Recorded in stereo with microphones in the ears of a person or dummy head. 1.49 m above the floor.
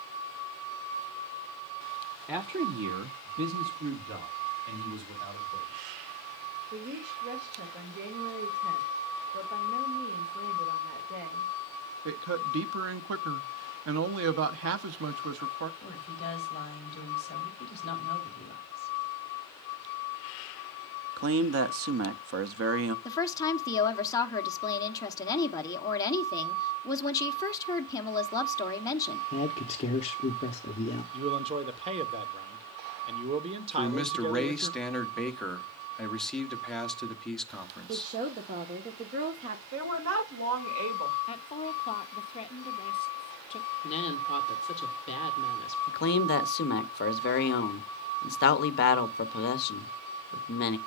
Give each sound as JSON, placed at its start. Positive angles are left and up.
{"t": 2.3, "sound": "a man speaking", "side_deg": 0, "distance_m": 0.5}
{"t": 6.7, "sound": "a woman speaking", "side_deg": -55, "distance_m": 2.0}
{"t": 12.1, "sound": "a man speaking", "side_deg": -75, "distance_m": 0.9}
{"t": 15.8, "sound": "a woman speaking", "side_deg": 35, "distance_m": 3.5}
{"t": 21.2, "sound": "a man speaking", "side_deg": -65, "distance_m": 0.6}
{"t": 23.1, "sound": "a woman speaking", "side_deg": 20, "distance_m": 1.0}
{"t": 29.3, "sound": "a man speaking", "side_deg": 35, "distance_m": 0.9}
{"t": 31.1, "sound": "a man speaking", "side_deg": -30, "distance_m": 1.2}
{"t": 33.7, "sound": "a man speaking", "side_deg": 5, "distance_m": 1.1}
{"t": 37.9, "sound": "a woman speaking", "side_deg": -40, "distance_m": 1.3}
{"t": 39.7, "sound": "a woman speaking", "side_deg": -80, "distance_m": 2.0}
{"t": 41.3, "sound": "a woman speaking", "side_deg": 30, "distance_m": 0.9}
{"t": 43.8, "sound": "a woman speaking", "side_deg": 35, "distance_m": 1.3}
{"t": 45.9, "sound": "a man speaking", "side_deg": 55, "distance_m": 0.8}